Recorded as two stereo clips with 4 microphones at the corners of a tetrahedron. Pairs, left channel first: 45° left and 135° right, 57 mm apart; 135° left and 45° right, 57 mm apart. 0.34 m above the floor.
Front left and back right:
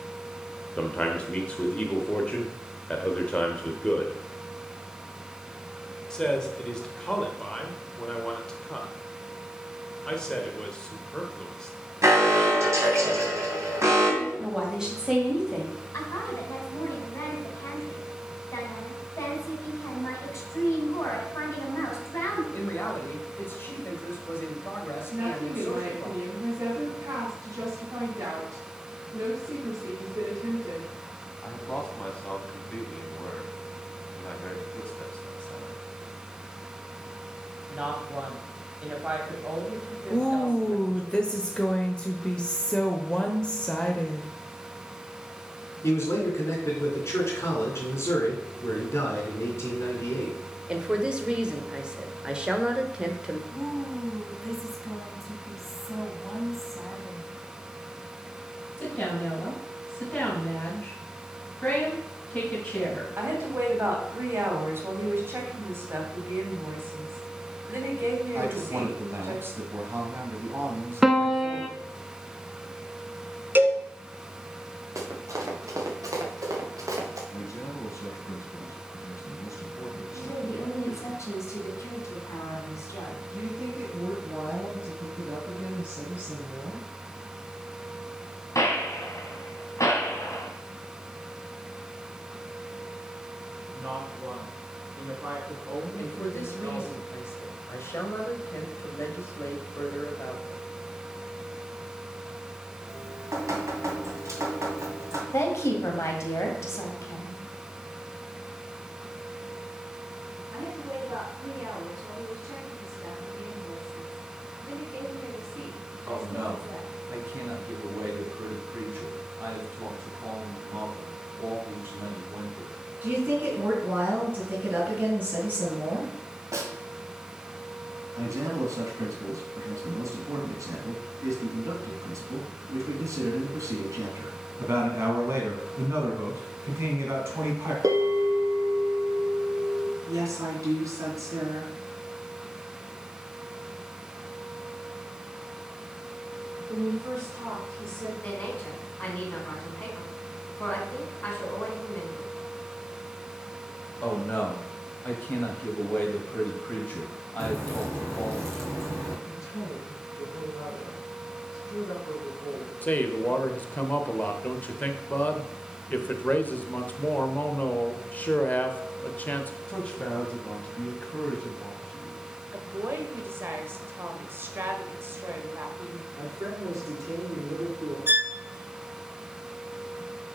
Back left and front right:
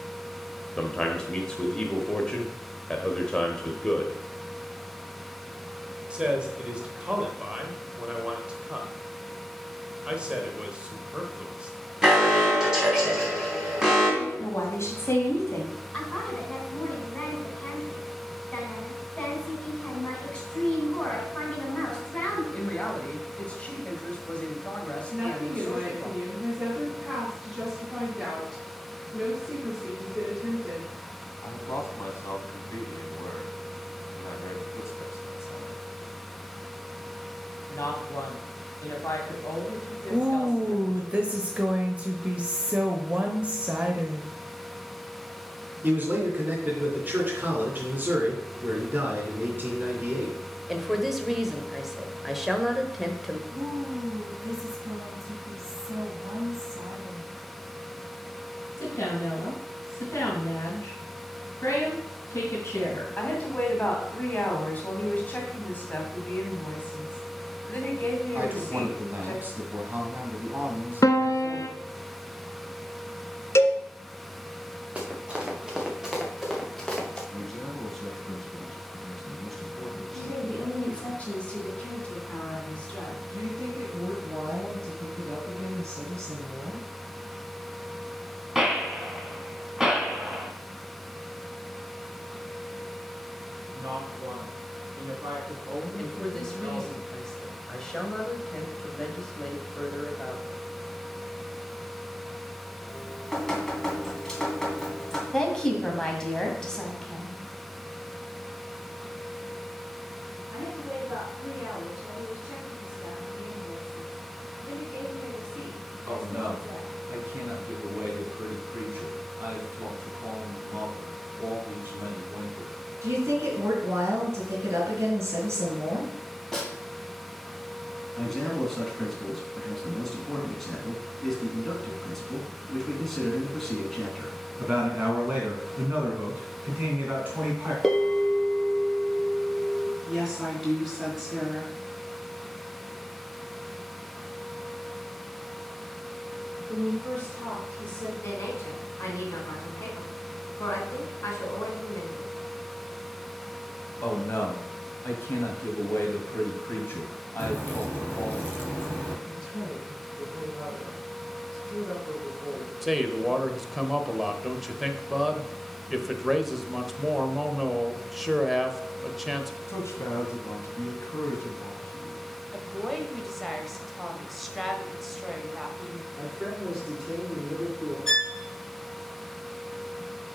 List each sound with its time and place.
0.8 s a man speaking: 80° left, 1.0 m
6.1 s a man speaking: 10° right, 1.3 m
12.0 s an alarm: 120° right, 3.5 m
14.2 s a woman speaking: 150° left, 2 m
15.9 s a woman speaking: 65° left, 3 m
22.5 s a man speaking: 75° left, 2 m
25.1 s a woman speaking: 135° right, 3.5 m
31.4 s a man speaking: 115° left, 1.7 m
37.7 s a woman speaking: 160° left, 2.5 m
40.1 s a woman speaking: 10° right, 0.9 m
45.8 s a man speaking: 15° left, 2.5 m
50.7 s a woman speaking: 120° right, 1.1 m
53.5 s a woman speaking: 40° right, 3 m
58.8 s a woman speaking: 110° left, 3 m
63.2 s a woman speaking: 165° right, 2.5 m
68.3 s a man speaking: 95° right, 2.0 m
71.0 s a piano: 140° left, 0.9 m
73.5 s a cowbell: 175° left, 1.4 m
75.0 s running footsteps: 110° right, 3 m; by 77.2 s 145° right, 2.5 m
77.3 s a man speaking: 50° left, 2.5 m
80.1 s a woman speaking: 70° left, 3 m
83.3 s a woman speaking: 65° right, 4 m
88.5 s a gunshot: 40° left, 1.9 m
93.7 s a woman speaking: 70° right, 4.5 m
96.0 s a woman speaking: 55° left, 1.8 m
102.9 s dripping: 140° right, 2 m
105.3 s a woman speaking: 60° left, 2 m
110.5 s a woman speaking: 105° right, 3.5 m
116.1 s a man speaking: 90° right, 3.5 m
123.0 s a woman speaking: 80° right, 3.5 m
126.5 s a snare drum: 140° right, 2 m
128.2 s a man speaking: 140° right, 3 m
134.6 s a man speaking: 100° right, 3 m
137.8 s a bell: 135° right, 1.8 m
140.1 s a woman speaking: 125° right, 4 m
146.7 s a woman speaking: 95° right, 4 m
148.2 s a woman speaking: 100° left, 3 m
154.0 s a man speaking: 100° left, 2.5 m
157.4 s a crack: 100° right, 4 m
159.2 s a woman speaking: 55° left, 3 m
162.8 s a man speaking: 40° left, 0.9 m
169.7 s a man speaking: 110° left, 1.9 m
172.5 s a woman speaking: 135° right, 1.3 m
176.2 s a man speaking: 125° right, 4 m
178.1 s a violin: 145° right, 1.3 m